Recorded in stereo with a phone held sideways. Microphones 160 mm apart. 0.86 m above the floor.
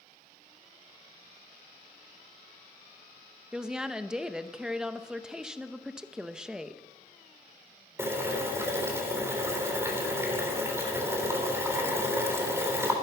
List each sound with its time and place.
3.5 s a woman speaking: 5° right (ahead or behind), 0.7 m
8.0 s boiling: 15° right (ahead or behind), 3.5 m